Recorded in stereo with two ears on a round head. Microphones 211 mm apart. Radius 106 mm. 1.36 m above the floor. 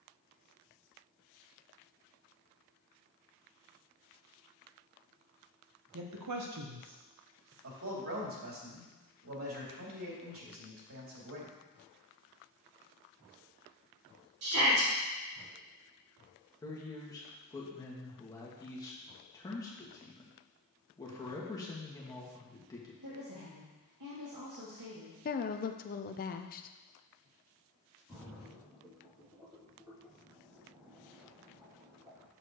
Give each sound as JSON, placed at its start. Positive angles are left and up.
{"t": 5.9, "sound": "a woman speaking", "side_deg": -70, "distance_m": 1.1}
{"t": 7.6, "sound": "a man speaking", "side_deg": -60, "distance_m": 2.5}
{"t": 14.4, "sound": "a shout", "side_deg": -65, "distance_m": 3.5}
{"t": 16.6, "sound": "a man speaking", "side_deg": 15, "distance_m": 2.0}
{"t": 23.0, "sound": "a woman speaking", "side_deg": -80, "distance_m": 2.5}
{"t": 25.2, "sound": "a woman speaking", "side_deg": 35, "distance_m": 0.6}
{"t": 28.1, "sound": "a splash", "side_deg": -10, "distance_m": 3.5}